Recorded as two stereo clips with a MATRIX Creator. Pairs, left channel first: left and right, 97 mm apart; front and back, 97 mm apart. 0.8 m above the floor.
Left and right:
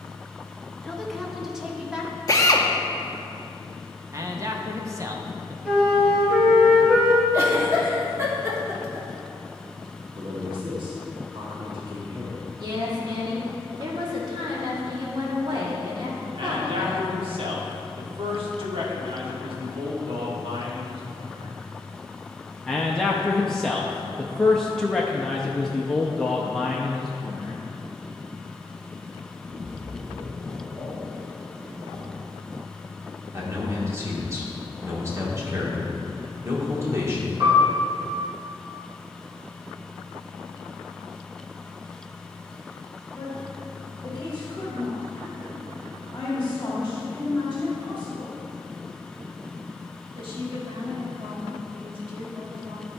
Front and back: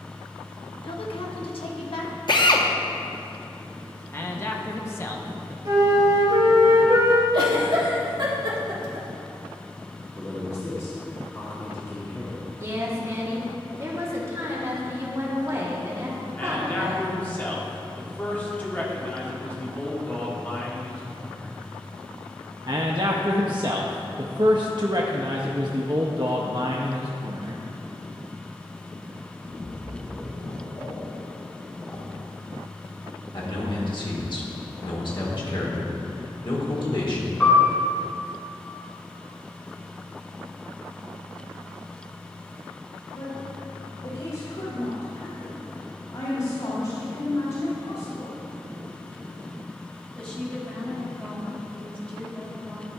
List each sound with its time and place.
0.8 s a woman speaking: 10° left, 0.9 m; by 2.1 s 10° right, 1.6 m
2.3 s a drill: 35° left, 0.8 m
4.1 s a man speaking: 50° right, 0.8 m
5.7 s a flute: 165° right, 1.4 m
7.3 s a giggle: 150° right, 1.6 m
10.2 s a man speaking: 60° right, 1.4 m
12.6 s a woman speaking: 125° right, 1.9 m
16.4 s a man speaking: 70° right, 1.7 m
22.7 s a man speaking: 170° left, 0.6 m
29.4 s a splash: 30° right, 1.8 m
33.3 s a man speaking: 30° right, 1.9 m
37.4 s a piano: 55° right, 3 m
43.2 s a woman speaking: 25° left, 1.7 m
50.1 s a woman speaking: 75° right, 2.5 m